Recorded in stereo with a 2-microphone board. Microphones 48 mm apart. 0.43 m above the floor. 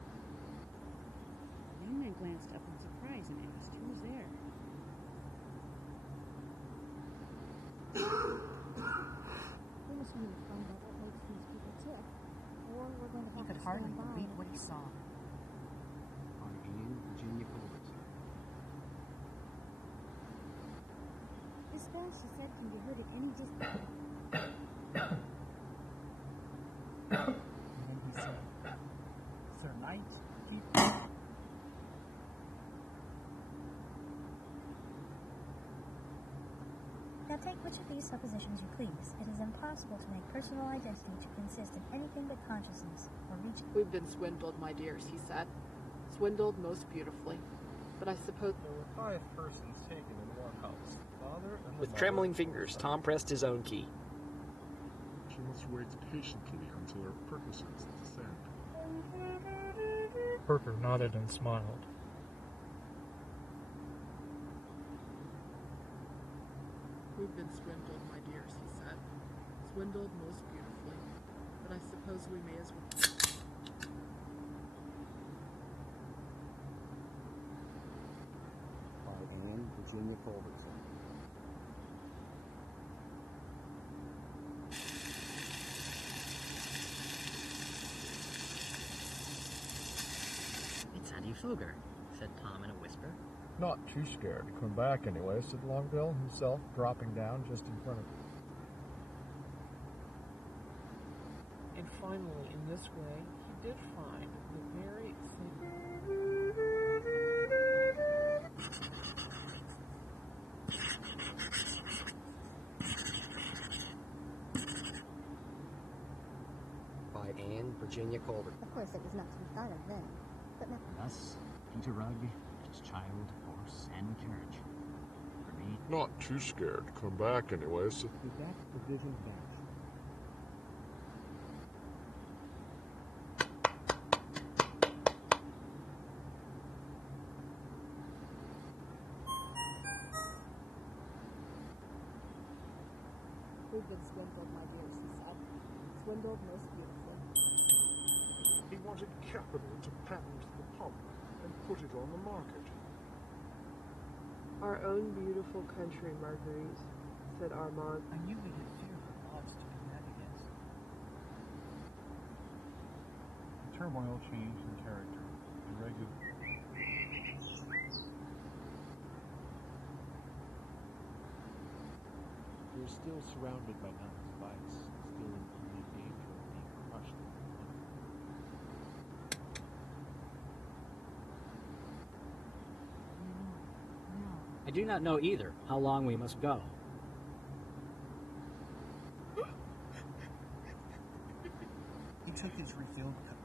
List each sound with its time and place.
1.7 s a woman speaking: 55° right (ahead or behind)
7.9 s a cough: 75° right (ahead or behind)
9.9 s a woman speaking: 75° right (ahead or behind)
13.4 s a woman speaking: 50° left (ahead or behind)
16.4 s a man speaking: 20° left (ahead or behind)
21.7 s a woman speaking: 65° right (ahead or behind)
23.6 s a cough: 30° left (ahead or behind)
27.8 s a woman speaking: 70° right (ahead or behind)
30.7 s a pop: 55° left (ahead or behind)
37.3 s a woman speaking: 55° left (ahead or behind)
43.7 s a woman speaking: 25° right (ahead or behind)
48.6 s a man speaking: 45° right (ahead or behind)
51.8 s a man speaking: 5° left (ahead or behind)
55.3 s a man speaking: 20° left (ahead or behind)
58.7 s a flute: 60° right (ahead or behind)
60.5 s a man speaking: 40° left (ahead or behind)
67.2 s a woman speaking: 5° right (ahead or behind)
72.9 s a crack: 5° right (ahead or behind)
79.1 s a man speaking: 85° right
84.7 s frying: centre (ahead or behind)
90.9 s a man speaking: 15° right (ahead or behind)
93.6 s a man speaking: 40° left (ahead or behind)
101.8 s a woman speaking: 45° right (ahead or behind)
105.6 s a flute: 75° left (ahead or behind)
108.6 s writing: 55° right (ahead or behind)
117.1 s a man speaking: centre (ahead or behind)
118.6 s a woman speaking: 65° right (ahead or behind)
120.9 s a man speaking: 5° right (ahead or behind)
125.9 s a man speaking: 10° left (ahead or behind)
128.2 s a man speaking: 75° right (ahead or behind)
133.4 s a clap: 25° left (ahead or behind)
139.3 s a ringtone: 60° right (ahead or behind)
143.7 s a woman speaking: 70° right (ahead or behind)
147.3 s a bell: 35° left (ahead or behind)
148.7 s a man speaking: 10° left (ahead or behind)
154.6 s a woman speaking: 20° left (ahead or behind)
158.1 s a man speaking: 45° right (ahead or behind)
163.6 s a man speaking: 45° right (ahead or behind)
166.2 s a bird: 75° right (ahead or behind)
172.7 s a man speaking: 20° right (ahead or behind)
179.3 s crumpling: 10° left (ahead or behind)
183.2 s a woman speaking: 30° left (ahead or behind)
184.7 s a man speaking: 5° right (ahead or behind)
189.4 s a giggle: 15° left (ahead or behind)
192.3 s a man speaking: 70° right (ahead or behind)